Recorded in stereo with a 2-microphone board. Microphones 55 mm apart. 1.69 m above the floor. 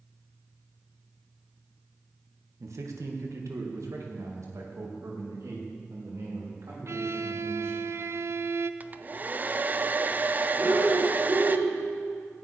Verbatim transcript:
In sixteen fifty-two it was recognized by Pope Urban the eighth under the name of Congregation of the Mission.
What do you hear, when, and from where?
2.6 s a man speaking: 65° right (ahead or behind), 2 m
6.9 s a violin: 55° right (ahead or behind), 0.5 m
8.8 s a hair dryer: 35° right (ahead or behind), 0.5 m
10.6 s breathing: 60° right (ahead or behind), 5.5 m